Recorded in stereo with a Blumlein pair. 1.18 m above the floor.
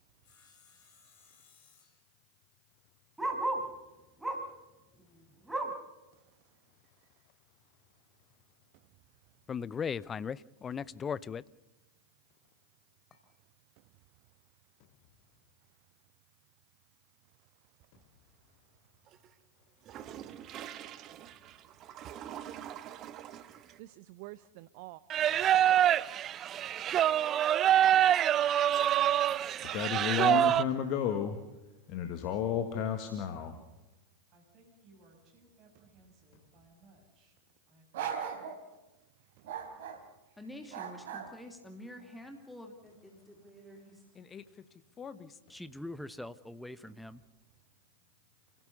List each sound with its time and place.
0.2 s sawing: 45° left, 5.5 m
3.2 s a dog barking: 5° right, 3.5 m
9.5 s a man speaking: 20° left, 0.6 m
13.1 s a clink: 25° left, 3.5 m
17.8 s a toilet flushing: 35° right, 1.1 m
23.8 s a woman speaking: 45° right, 0.7 m
25.1 s singing: 30° right, 0.6 m
29.6 s a man speaking: 40° left, 1.8 m
34.3 s a woman speaking: 25° right, 6.5 m
37.9 s a dog barking: 55° right, 3.5 m
40.4 s a woman speaking: 10° left, 2.5 m
42.8 s a woman speaking: 5° left, 4 m
44.1 s a woman speaking: 25° left, 1.3 m
45.5 s a man speaking: 5° left, 0.9 m